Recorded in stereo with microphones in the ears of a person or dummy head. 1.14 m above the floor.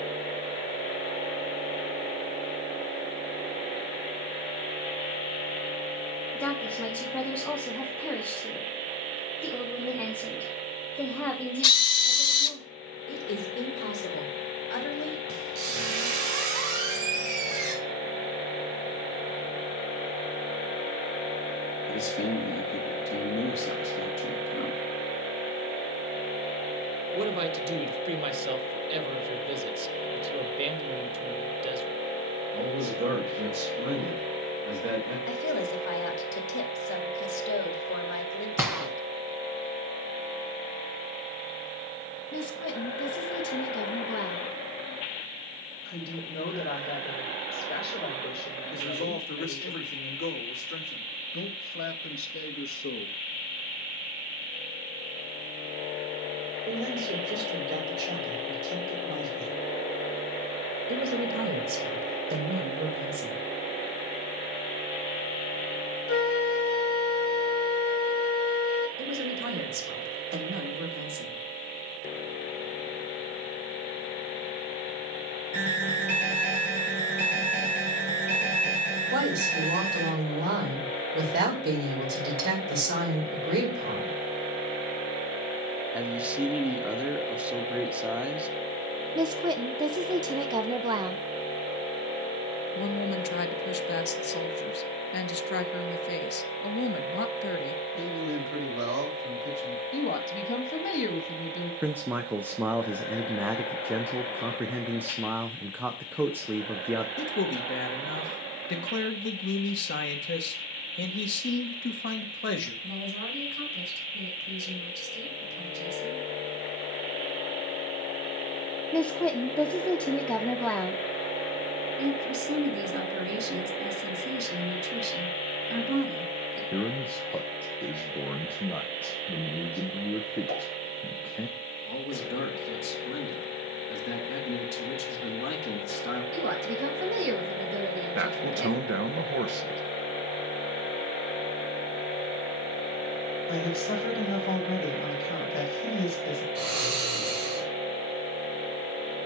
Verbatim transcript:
Doubtless my two brothers also have perished, sir. The old woman answered. They have indeed, but there is no... It is impossible. Utterly... His family could obtain no satisfactory account. What am I to do to free myself forever of your visits, and to abandon me to a desert? All was dark yet splendid, as that... I feel as if I ought to tip some custode for my glimpse of it. Miss Quinton, this is Lieutenant Governor Blau. I don't know that I have any special ambition. His resolve to risk everything and go was strengthened. Don't flap and stagger so. The Lancer just turned out the champion who kept it lively. It was a retired scout, the one you were passing. It was a retired scout, the one you were passing. Twice he walked along the line without being able to detect the sign agreed upon. Have you seen any other of so great size? Miss Quinton, this is Lieutenant Governor Blau. One woman tried to push past the soldiers and to strike her in the face. A woman, not dirty. He knew him pretty well from pitching. You ought to become familiar with the new build. Prince Michael smiled his enigmatic, gentle, comprehending smile and caught the coat sleeve of the other. It will be bad enough, declared the gloomy scientist, and he seemed to find pleasure. That is already accomplished, may it please your majesty, replied Jason. Miss Quinton, this is Lieutenant Governor Blau. Yet for some of these operations, as sensation and nutrition are vital. Aaron's hut is born tonight. The moon's among your feet. You can't. All was dark yet splendid, as that avenue to which has been likened the style. You ought to become familiar with the nobility and that will tone down the horses. I have suffered enough already on account of that hideous visit.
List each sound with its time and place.
6.3 s a woman speaking: 10° left (ahead or behind), 2 m
11.6 s a drill: 25° left (ahead or behind), 0.9 m
13.1 s a woman speaking: 85° left, 2 m
15.3 s a squeak: 85° right, 4.5 m
21.9 s a man speaking: 70° left (ahead or behind), 2.5 m
27.1 s a man speaking: 35° right (ahead or behind), 1.0 m
32.5 s a man speaking: 65° right (ahead or behind), 3 m
35.3 s a woman speaking: 75° left (ahead or behind), 1.8 m
38.6 s a gunshot: 10° right (ahead or behind), 1.8 m
42.3 s a woman speaking: 60° left (ahead or behind), 1.4 m
45.9 s a woman speaking: 55° left (ahead or behind), 2.5 m
48.7 s a man speaking: 75° left (ahead or behind), 2.5 m
51.3 s a man speaking: 75° left (ahead or behind), 1.3 m
56.7 s a man speaking: 55° right (ahead or behind), 4 m
60.9 s a man speaking: 65° right (ahead or behind), 1.6 m
66.1 s a flute: 65° left (ahead or behind), 1.8 m
69.0 s a man speaking: 75° right (ahead or behind), 3 m
75.5 s an alarm: 40° right (ahead or behind), 2.5 m
79.1 s a woman speaking: 55° right (ahead or behind), 4.5 m
85.9 s a man speaking: 10° right (ahead or behind), 0.7 m
89.2 s a woman speaking: 20° right (ahead or behind), 0.8 m
92.8 s a woman speaking: 55° left (ahead or behind), 0.7 m
97.9 s a man speaking: 70° right (ahead or behind), 5 m
99.9 s a woman speaking: 45° left (ahead or behind), 1.2 m
101.8 s a man speaking: 5° right (ahead or behind), 0.6 m
107.2 s a man speaking: 60° left (ahead or behind), 1.4 m
112.8 s a woman speaking: 80° right, 5 m
118.9 s a woman speaking: 5° left (ahead or behind), 0.6 m
122.0 s a woman speaking: 65° right (ahead or behind), 2.5 m
126.7 s a man speaking: 10° left (ahead or behind), 0.8 m
130.5 s a pop: 80° right, 6 m
131.8 s a man speaking: 75° left (ahead or behind), 1.7 m
136.3 s a woman speaking: 55° right (ahead or behind), 1.5 m
138.2 s a man speaking: 60° right (ahead or behind), 0.9 m
143.5 s a woman speaking: 50° left (ahead or behind), 3.5 m
146.6 s snoring: 60° right (ahead or behind), 5 m